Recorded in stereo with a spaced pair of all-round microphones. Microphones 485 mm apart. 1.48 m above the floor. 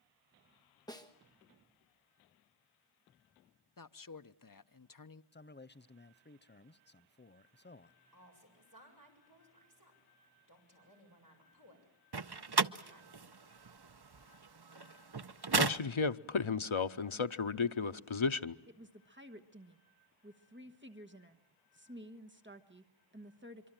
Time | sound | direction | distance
0.9 | a snare drum | 10° left (ahead or behind) | 1.4 m
3.8 | a man speaking | 45° left (ahead or behind) | 0.7 m
5.3 | a man speaking | 20° left (ahead or behind) | 0.6 m
8.1 | a woman speaking | 40° right (ahead or behind) | 7 m
12.1 | a door slam | 50° right (ahead or behind) | 0.6 m
15.6 | a man speaking | 75° left (ahead or behind) | 0.8 m
18.7 | a woman speaking | 25° right (ahead or behind) | 1.2 m